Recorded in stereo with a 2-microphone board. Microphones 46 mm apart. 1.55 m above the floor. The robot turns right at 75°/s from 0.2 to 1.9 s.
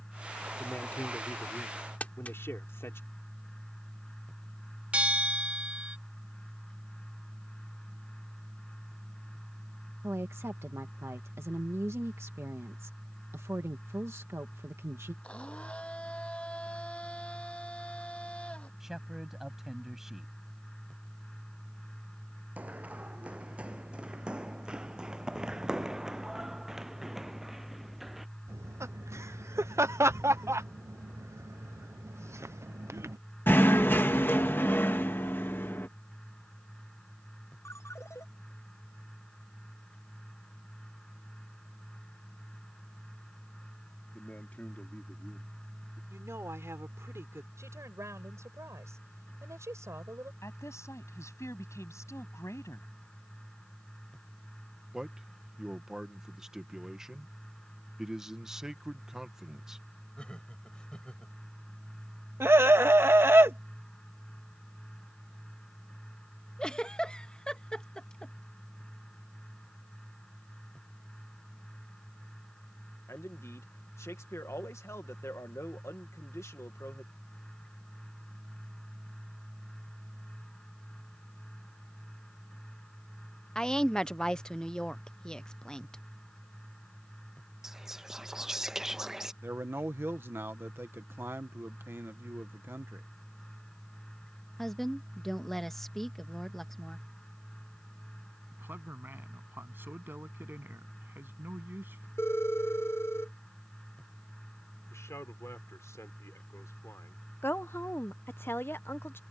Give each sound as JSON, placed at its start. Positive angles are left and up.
{"t": 0.6, "sound": "a man speaking", "azimuth_deg": 25}
{"t": 2.0, "sound": "crumpling", "side_deg": 30}
{"t": 4.9, "sound": "a bell", "side_deg": -30}
{"t": 10.0, "sound": "a woman speaking", "side_deg": -65}
{"t": 15.2, "sound": "a blender", "side_deg": 25}
{"t": 18.8, "sound": "a man speaking", "side_deg": -5}
{"t": 22.6, "sound": "running footsteps", "side_deg": -30}
{"t": 28.5, "sound": "laughter", "side_deg": -75}
{"t": 33.5, "sound": "knocking", "side_deg": 45}
{"t": 37.6, "sound": "a ringtone", "side_deg": 80}
{"t": 44.1, "sound": "a man speaking", "side_deg": 35}
{"t": 46.1, "sound": "a woman speaking", "side_deg": -65}
{"t": 47.6, "sound": "a woman speaking", "side_deg": -85}
{"t": 50.4, "sound": "a woman speaking", "side_deg": 90}
{"t": 54.9, "sound": "a man speaking", "side_deg": -10}
{"t": 60.2, "sound": "laughter", "side_deg": 20}
{"t": 62.4, "sound": "a scream", "side_deg": -60}
{"t": 66.6, "sound": "a giggle", "side_deg": 20}
{"t": 73.1, "sound": "a man speaking", "side_deg": 75}
{"t": 83.5, "sound": "a woman speaking", "side_deg": 15}
{"t": 87.6, "sound": "whispering", "side_deg": -10}
{"t": 89.4, "sound": "a man speaking", "side_deg": -55}
{"t": 94.6, "sound": "a woman speaking", "side_deg": 5}
{"t": 98.5, "sound": "a man speaking", "side_deg": -45}
{"t": 102.2, "sound": "a phone ringing", "side_deg": 70}
{"t": 104.9, "sound": "a man speaking", "side_deg": 85}
{"t": 107.4, "sound": "a woman speaking", "side_deg": 50}